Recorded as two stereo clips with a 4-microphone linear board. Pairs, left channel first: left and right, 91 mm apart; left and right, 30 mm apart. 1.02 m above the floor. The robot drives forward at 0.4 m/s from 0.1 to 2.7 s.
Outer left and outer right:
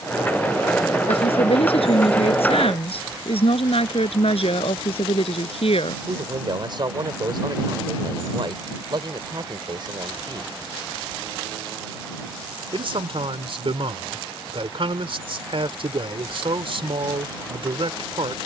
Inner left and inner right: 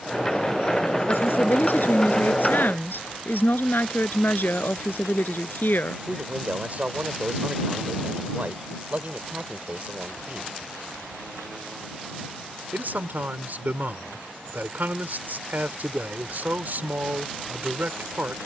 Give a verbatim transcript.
Applicability to media exams is not an accurate measure of feasibility here. Through the window, I saw one of those unaccountable men in white, lugging a packing case along the beach. It is sometimes bemoaned that economists have today so small a direct part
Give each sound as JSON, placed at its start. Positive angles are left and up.
{"t": 1.1, "sound": "a woman speaking", "side_deg": 75}
{"t": 6.1, "sound": "a man speaking", "side_deg": -50}
{"t": 12.7, "sound": "a man speaking", "side_deg": -70}